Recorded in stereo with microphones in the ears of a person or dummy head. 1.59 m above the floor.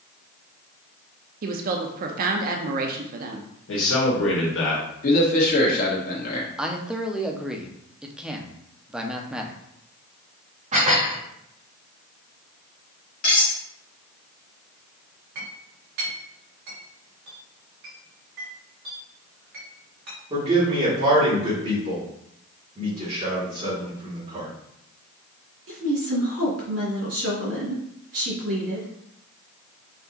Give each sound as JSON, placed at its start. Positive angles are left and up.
{"t": 1.4, "sound": "a woman speaking", "side_deg": -60, "distance_m": 0.6}
{"t": 3.7, "sound": "a man speaking", "side_deg": 75, "distance_m": 1.7}
{"t": 5.0, "sound": "a man speaking", "side_deg": 55, "distance_m": 1.6}
{"t": 6.6, "sound": "a man speaking", "side_deg": -10, "distance_m": 0.6}
{"t": 10.7, "sound": "dishes clattering", "side_deg": -35, "distance_m": 2.0}
{"t": 13.2, "sound": "cutlery clinking", "side_deg": 60, "distance_m": 1.6}
{"t": 15.3, "sound": "a clink", "side_deg": -55, "distance_m": 1.9}
{"t": 20.3, "sound": "a man speaking", "side_deg": -25, "distance_m": 2.5}
{"t": 25.7, "sound": "a woman speaking", "side_deg": -80, "distance_m": 2.5}